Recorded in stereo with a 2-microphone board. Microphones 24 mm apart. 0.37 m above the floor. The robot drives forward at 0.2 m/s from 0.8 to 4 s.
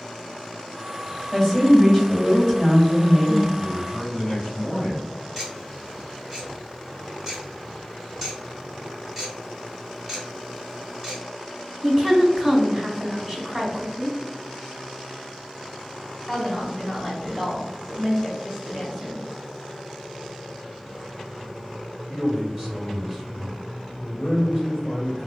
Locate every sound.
1.3 s a woman speaking: centre (ahead or behind), 2.0 m
3.6 s a man speaking: 10° right (ahead or behind), 2.0 m
5.3 s ticking: 5° right (ahead or behind), 1.7 m
11.8 s a woman speaking: 20° right (ahead or behind), 0.9 m
16.3 s a woman speaking: centre (ahead or behind), 2.0 m
22.1 s a man speaking: 20° right (ahead or behind), 1.4 m